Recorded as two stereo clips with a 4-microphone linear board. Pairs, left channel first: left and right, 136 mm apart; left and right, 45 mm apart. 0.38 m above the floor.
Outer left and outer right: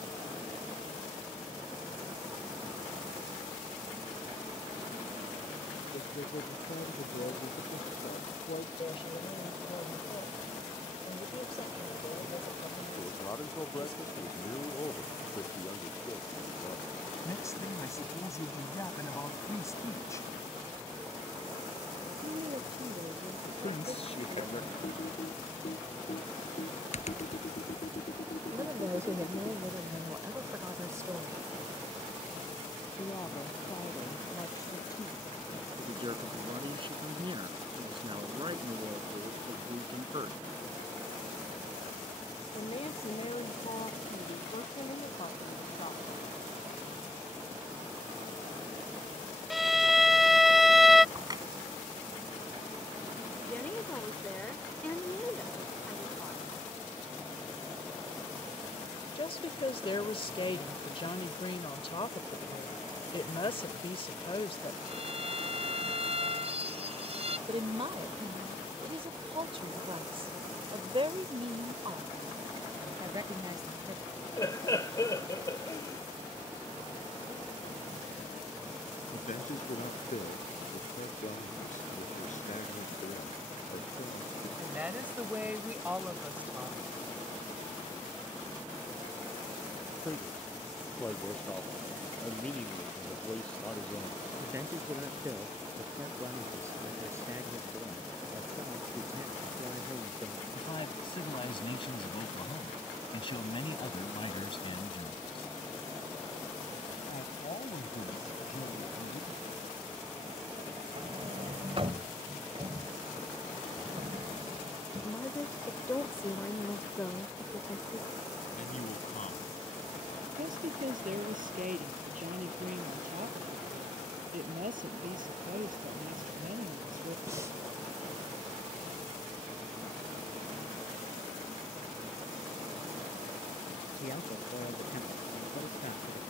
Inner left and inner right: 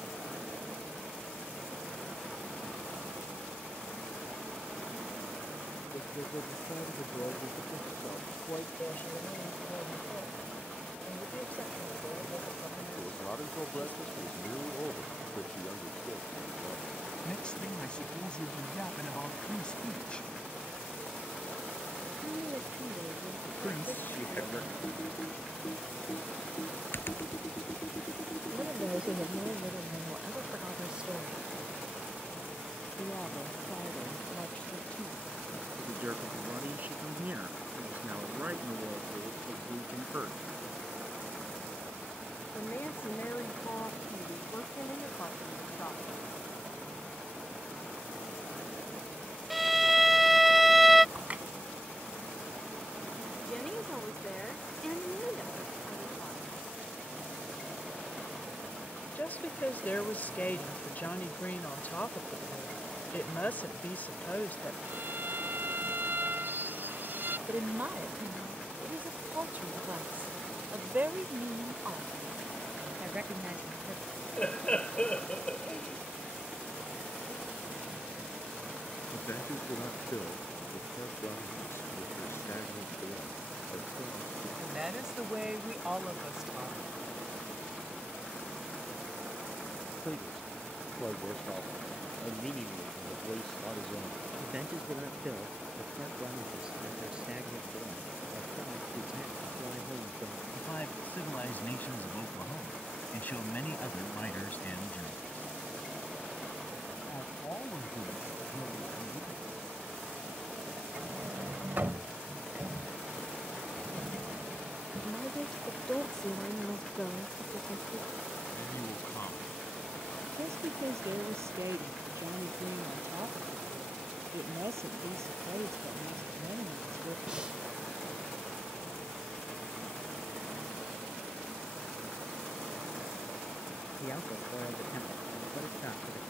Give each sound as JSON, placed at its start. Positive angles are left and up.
{"t": 5.9, "sound": "a man speaking", "side_deg": 80}
{"t": 8.8, "sound": "a woman speaking", "side_deg": 40}
{"t": 12.9, "sound": "a man speaking", "side_deg": 25}
{"t": 17.2, "sound": "a man speaking", "side_deg": 20}
{"t": 22.1, "sound": "a woman speaking", "side_deg": -45}
{"t": 23.5, "sound": "a man speaking", "side_deg": 50}
{"t": 24.8, "sound": "typing on a keyboard", "side_deg": 55}
{"t": 28.5, "sound": "a woman speaking", "side_deg": -20}
{"t": 33.0, "sound": "a woman speaking", "side_deg": 25}
{"t": 35.8, "sound": "a man speaking", "side_deg": -40}
{"t": 42.5, "sound": "a woman speaking", "side_deg": 45}
{"t": 49.5, "sound": "a violin", "side_deg": 0}
{"t": 51.1, "sound": "a crack", "side_deg": -30}
{"t": 53.5, "sound": "a woman speaking", "side_deg": 10}
{"t": 59.1, "sound": "a woman speaking", "side_deg": 40}
{"t": 64.8, "sound": "a violin", "side_deg": -45}
{"t": 67.5, "sound": "a woman speaking", "side_deg": -40}
{"t": 73.0, "sound": "a woman speaking", "side_deg": -30}
{"t": 74.3, "sound": "laughter", "side_deg": 25}
{"t": 79.1, "sound": "a man speaking", "side_deg": 70}
{"t": 84.6, "sound": "a woman speaking", "side_deg": -15}
{"t": 90.0, "sound": "a man speaking", "side_deg": 10}
{"t": 94.4, "sound": "a man speaking", "side_deg": -20}
{"t": 100.5, "sound": "a man speaking", "side_deg": 40}
{"t": 107.1, "sound": "a man speaking", "side_deg": 65}
{"t": 111.0, "sound": "a sliding door", "side_deg": -45}
{"t": 115.0, "sound": "a woman speaking", "side_deg": 15}
{"t": 118.5, "sound": "a man speaking", "side_deg": 70}
{"t": 120.3, "sound": "a woman speaking", "side_deg": -80}
{"t": 127.3, "sound": "breathing", "side_deg": -20}
{"t": 134.0, "sound": "a man speaking", "side_deg": 70}